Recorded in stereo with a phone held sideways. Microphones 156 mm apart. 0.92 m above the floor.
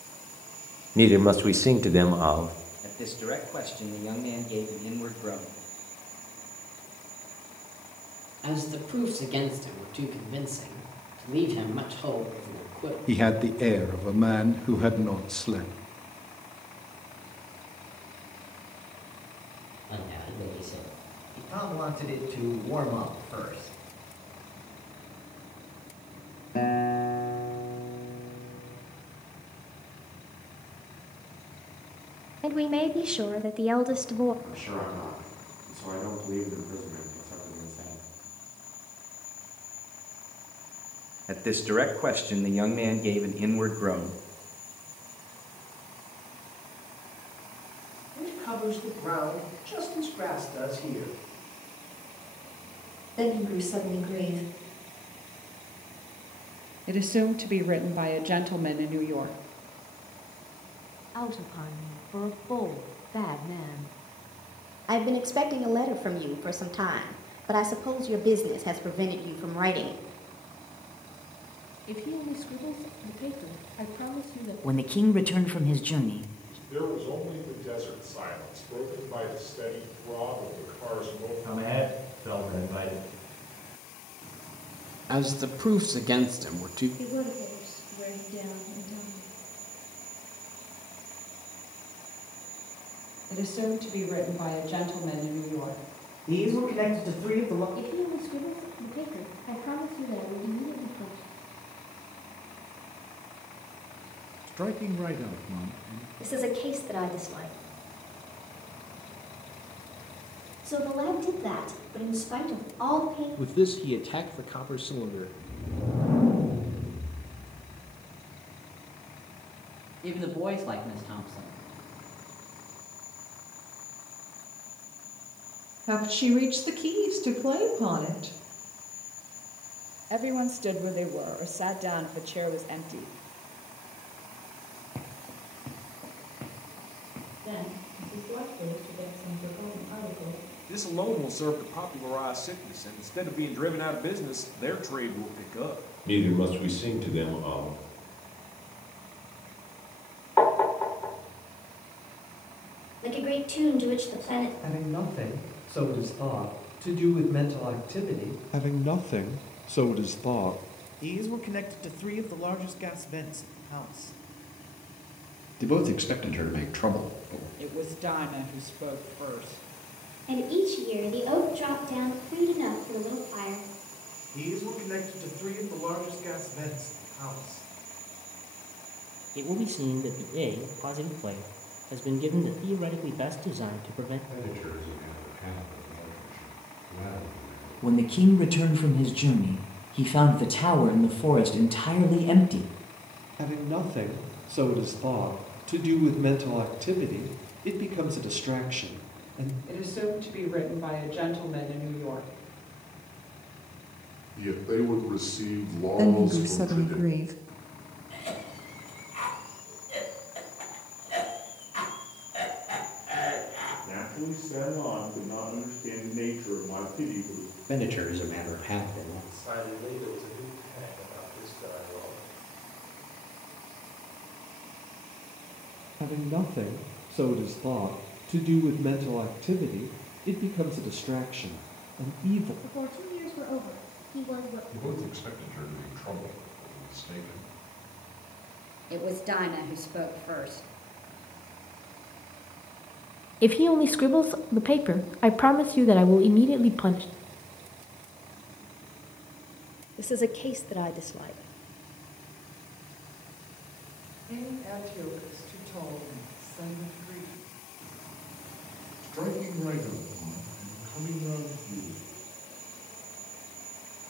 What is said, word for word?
Neither must we sing to them of. At this direct question, the young man gave an inward groan. As the proofs against him were too convincing to leave him much hope of an acquittal. He had the air of a man who had not slept. Undoubtedly, he said. Tom wanted it to warm up first. And we may be sure that the eldest boy... I'm sure I'm not. And so I don't believe in imprisonment except as insane. At this direct question, the young man gave an inward groan. It covers the ground just as grass does here. Then he grew suddenly grave. It is soon to be written by a gentleman in New York. Out upon me for a bold, bad man. I've been expecting a letter from you for some time, but I suppose your business has prevented you from writing it. If he only scribbles on paper, I promise you that... When the king returned from his journey, there was only the desert silence, broken by the steady throb of the car's motor. Come ahead, Felder invited. As the proofs against him were too... He would have us weighed down and down. It is soon to be written by a gentleman in New York. These were connected to three of the... Lo- if he only scribbles on paper, I promise you that I will immediately put. Striking right out, Mom. This is a case that I dislike. So the lad did that, but in spite of all the pain... With this, he attacked the copper cylinder. Even the boys like Miss Thompson. Hath she reached the keys to play upon it? Everyone stood where they were, or sat down if a chair was empty. Then, Missus Watford to get some forgotten articles. This alone will serve to popularize sickness, and instead of being driven out of business, their trade will pick up. Neither must we sing to them of. Like a great tune to which the planet... Having nothing, so it is thought, to do with mental activity. Having nothing, so it is thought. These were connected to three of the largest gas vents in the house. They both expected her to make trouble. It was Dinah who spoke first. And each year, the oak dropped down food enough for the little fire. These were connected to three of the largest gas vents in the house. It will be seen that the A, positive play, has been given the theoretically best design to prevent... When the king returned from his journey, he found the tower in the forest entirely empty. Having nothing, so it is thought, to do with mental activity, it becomes a distraction. And it is soon to be written by a gentleman in New York. Yet they would receive laws then he grew suddenly grave. Naturally, San could not understand the nature of my pity for the expenditure is a matter of habit. Slightly later, there was a new tag about this dialogue. Having nothing, so it is thought, to do with mental activity, it becomes a distraction, an evil. Before two years were over, he was what... You both expected her to be in trouble, but were mistaken. It was Dinah who spoke first. If he only scribbles the paper, I promise you that I will immediately punish. This is a case that I dislike. King Antiochus to Ptolemy, son of Greece. Striking right upon and coming round you.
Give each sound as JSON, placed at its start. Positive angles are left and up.
{"t": 0.9, "sound": "a man speaking", "side_deg": -20, "distance_m": 0.6}
{"t": 2.8, "sound": "a man speaking", "side_deg": 30, "distance_m": 1.3}
{"t": 8.4, "sound": "a man speaking", "side_deg": -45, "distance_m": 2.0}
{"t": 13.1, "sound": "a man speaking", "side_deg": 5, "distance_m": 0.8}
{"t": 19.9, "sound": "a man speaking", "side_deg": 65, "distance_m": 3.0}
{"t": 21.5, "sound": "a man speaking", "side_deg": 15, "distance_m": 3.5}
{"t": 26.6, "sound": "a guitar", "side_deg": 65, "distance_m": 1.3}
{"t": 32.4, "sound": "a woman speaking", "side_deg": -5, "distance_m": 0.8}
{"t": 34.4, "sound": "a man speaking", "side_deg": 0, "distance_m": 5.0}
{"t": 41.3, "sound": "a man speaking", "side_deg": -15, "distance_m": 1.1}
{"t": 48.1, "sound": "a man speaking", "side_deg": 5, "distance_m": 6.0}
{"t": 53.2, "sound": "a woman speaking", "side_deg": 5, "distance_m": 5.5}
{"t": 56.9, "sound": "a woman speaking", "side_deg": -65, "distance_m": 0.8}
{"t": 61.1, "sound": "a woman speaking", "side_deg": 25, "distance_m": 0.9}
{"t": 64.9, "sound": "a woman speaking", "side_deg": -25, "distance_m": 1.1}
{"t": 71.9, "sound": "a woman speaking", "side_deg": 75, "distance_m": 1.3}
{"t": 74.6, "sound": "a man speaking", "side_deg": 10, "distance_m": 0.8}
{"t": 76.7, "sound": "a man speaking", "side_deg": -5, "distance_m": 3.0}
{"t": 81.4, "sound": "a man speaking", "side_deg": -20, "distance_m": 4.0}
{"t": 85.1, "sound": "a man speaking", "side_deg": -25, "distance_m": 0.9}
{"t": 87.0, "sound": "a woman speaking", "side_deg": 65, "distance_m": 1.8}
{"t": 93.3, "sound": "a woman speaking", "side_deg": 30, "distance_m": 3.5}
{"t": 96.3, "sound": "a man speaking", "side_deg": 25, "distance_m": 1.9}
{"t": 97.8, "sound": "a woman speaking", "side_deg": 75, "distance_m": 1.5}
{"t": 104.5, "sound": "a man speaking", "side_deg": -15, "distance_m": 0.7}
{"t": 106.2, "sound": "a woman speaking", "side_deg": -5, "distance_m": 2.0}
{"t": 110.6, "sound": "a woman speaking", "side_deg": 10, "distance_m": 3.0}
{"t": 113.4, "sound": "a man speaking", "side_deg": 35, "distance_m": 0.6}
{"t": 115.4, "sound": "a whoosh", "side_deg": 20, "distance_m": 2.0}
{"t": 120.0, "sound": "a woman speaking", "side_deg": 0, "distance_m": 1.8}
{"t": 125.9, "sound": "a woman speaking", "side_deg": -40, "distance_m": 1.4}
{"t": 130.1, "sound": "a woman speaking", "side_deg": -45, "distance_m": 0.7}
{"t": 134.9, "sound": "footsteps", "side_deg": -20, "distance_m": 1.4}
{"t": 137.4, "sound": "a woman speaking", "side_deg": -45, "distance_m": 2.5}
{"t": 140.7, "sound": "a man speaking", "side_deg": 20, "distance_m": 1.1}
{"t": 146.1, "sound": "a man speaking", "side_deg": 50, "distance_m": 2.5}
{"t": 150.4, "sound": "tapping", "side_deg": 15, "distance_m": 1.2}
{"t": 153.0, "sound": "a woman speaking", "side_deg": 55, "distance_m": 2.5}
{"t": 154.6, "sound": "a man speaking", "side_deg": 10, "distance_m": 3.5}
{"t": 158.5, "sound": "a man speaking", "side_deg": 50, "distance_m": 0.6}
{"t": 161.0, "sound": "a man speaking", "side_deg": 55, "distance_m": 0.8}
{"t": 165.6, "sound": "a man speaking", "side_deg": 60, "distance_m": 1.3}
{"t": 167.6, "sound": "a woman speaking", "side_deg": -55, "distance_m": 1.1}
{"t": 170.3, "sound": "a woman speaking", "side_deg": -55, "distance_m": 2.5}
{"t": 174.3, "sound": "a man speaking", "side_deg": 5, "distance_m": 3.5}
{"t": 179.3, "sound": "a man speaking", "side_deg": -45, "distance_m": 0.9}
{"t": 184.3, "sound": "a man speaking", "side_deg": 70, "distance_m": 3.0}
{"t": 187.8, "sound": "a man speaking", "side_deg": 35, "distance_m": 0.9}
{"t": 193.4, "sound": "a man speaking", "side_deg": -55, "distance_m": 1.3}
{"t": 199.7, "sound": "a woman speaking", "side_deg": 10, "distance_m": 4.0}
{"t": 204.4, "sound": "a man speaking", "side_deg": 25, "distance_m": 2.5}
{"t": 206.0, "sound": "a woman speaking", "side_deg": -20, "distance_m": 0.7}
{"t": 208.1, "sound": "a cough", "side_deg": 45, "distance_m": 4.0}
{"t": 213.8, "sound": "a man speaking", "side_deg": 60, "distance_m": 2.0}
{"t": 217.7, "sound": "a man speaking", "side_deg": 50, "distance_m": 1.7}
{"t": 219.3, "sound": "a man speaking", "side_deg": -30, "distance_m": 3.5}
{"t": 226.0, "sound": "a man speaking", "side_deg": -45, "distance_m": 0.7}
{"t": 232.6, "sound": "a woman speaking", "side_deg": 70, "distance_m": 1.3}
{"t": 234.7, "sound": "a man speaking", "side_deg": 20, "distance_m": 4.5}
{"t": 238.9, "sound": "a woman speaking", "side_deg": -75, "distance_m": 1.1}
{"t": 243.4, "sound": "a woman speaking", "side_deg": 10, "distance_m": 0.6}
{"t": 250.0, "sound": "a woman speaking", "side_deg": 55, "distance_m": 0.5}
{"t": 254.3, "sound": "a woman speaking", "side_deg": -15, "distance_m": 4.0}
{"t": 259.0, "sound": "a man speaking", "side_deg": 0, "distance_m": 5.0}